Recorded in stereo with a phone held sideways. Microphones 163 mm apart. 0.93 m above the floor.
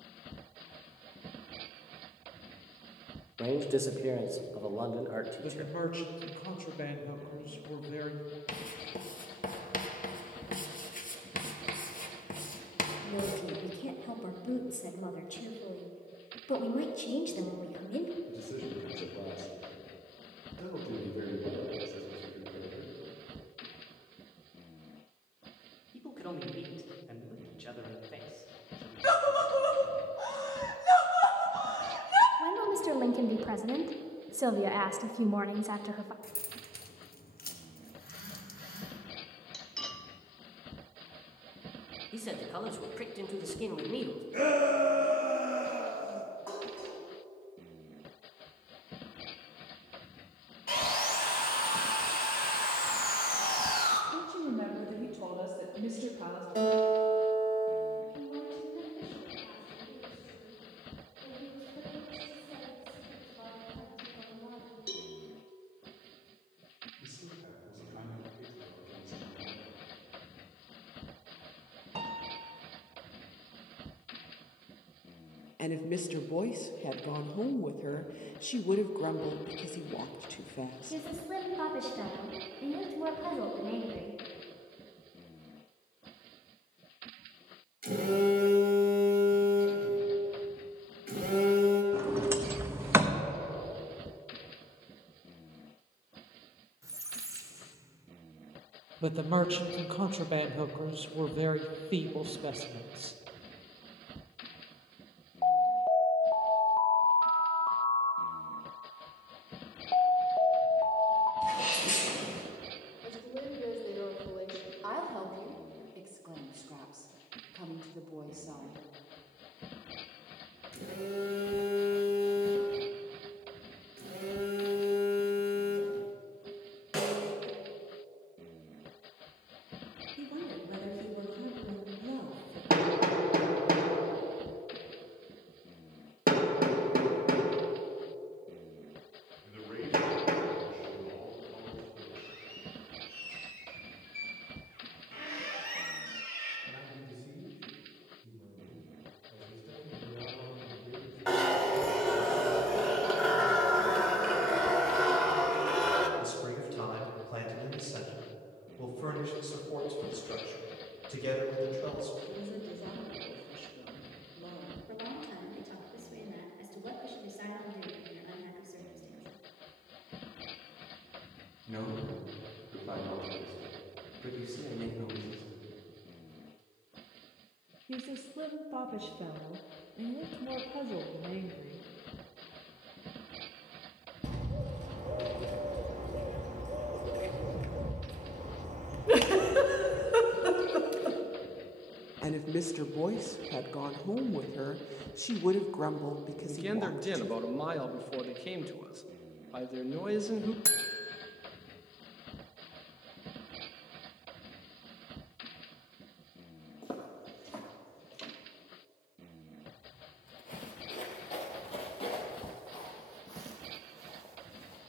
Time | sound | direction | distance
3.4 | a man speaking | 15° right (ahead or behind) | 1.0 m
5.4 | a man speaking | 60° left (ahead or behind) | 1.3 m
8.5 | writing | 55° left (ahead or behind) | 0.8 m
13.0 | a woman speaking | 50° left (ahead or behind) | 1.4 m
18.3 | a man speaking | 45° left (ahead or behind) | 3.5 m
25.9 | a man speaking | 5° left (ahead or behind) | 1.9 m
29.0 | a scream | 25° left (ahead or behind) | 0.6 m
32.4 | a woman speaking | 20° right (ahead or behind) | 0.7 m
36.2 | keys jangling | 70° left (ahead or behind) | 0.8 m
37.9 | a phone buzzing | 65° left (ahead or behind) | 4.5 m
39.5 | cutlery clinking | 5° left (ahead or behind) | 0.8 m
42.1 | a man speaking | centre (ahead or behind) | 1.4 m
44.3 | a shout | 55° right (ahead or behind) | 1.8 m
46.5 | dishes clattering | 15° left (ahead or behind) | 5 m
50.7 | sawing | 65° left (ahead or behind) | 1.7 m
54.1 | a woman speaking | 40° right (ahead or behind) | 1.3 m
56.5 | a guitar | 50° right (ahead or behind) | 2.5 m
58.1 | a woman speaking | 35° left (ahead or behind) | 3 m
64.9 | a cowbell | 80° left | 1.3 m
67.0 | a man speaking | 50° right (ahead or behind) | 2.0 m
72.0 | a piano | 40° right (ahead or behind) | 0.6 m
75.6 | a woman speaking | 55° left (ahead or behind) | 0.6 m
80.9 | a woman speaking | 5° right (ahead or behind) | 1.5 m
87.8 | a phone buzzing | 65° right (ahead or behind) | 1.8 m
91.9 | a sliding door | 15° right (ahead or behind) | 0.8 m
96.8 | a squeak | 20° right (ahead or behind) | 0.6 m
99.0 | a man speaking | 35° right (ahead or behind) | 0.6 m
105.4 | an alarm | 35° left (ahead or behind) | 0.8 m
111.4 | a sneeze | 50° left (ahead or behind) | 1.7 m
113.0 | a woman speaking | 25° left (ahead or behind) | 2 m
114.8 | a woman speaking | 10° right (ahead or behind) | 1.3 m
120.7 | a phone buzzing | 75° right (ahead or behind) | 1.6 m
126.9 | a snare drum | centre (ahead or behind) | 3.5 m
130.2 | a woman speaking | 70° right (ahead or behind) | 1.6 m
132.7 | hammering | 65° right (ahead or behind) | 1.4 m
139.4 | a man speaking | centre (ahead or behind) | 4.5 m
142.2 | a squeak | 70° left (ahead or behind) | 4 m
146.7 | a man speaking | 20° right (ahead or behind) | 3.5 m
151.3 | a zipper | centre (ahead or behind) | 1.3 m
156.2 | a man speaking | 30° left (ahead or behind) | 4 m
162.3 | a woman speaking | 65° left (ahead or behind) | 2 m
164.9 | a woman speaking | 80° right | 1.8 m
171.7 | a man speaking | 10° right (ahead or behind) | 3.5 m
177.9 | a woman speaking | 40° right (ahead or behind) | 0.6 m
184.2 | a bird | 45° right (ahead or behind) | 0.9 m
189.1 | a giggle | 10° right (ahead or behind) | 1.1 m
192.2 | a woman speaking | 20° left (ahead or behind) | 0.6 m
196.4 | a man speaking | 5° right (ahead or behind) | 0.8 m
200.7 | a buzzer | 15° left (ahead or behind) | 0.5 m
206.8 | footsteps | 30° left (ahead or behind) | 1.6 m
209.7 | footsteps | 60° left (ahead or behind) | 1.7 m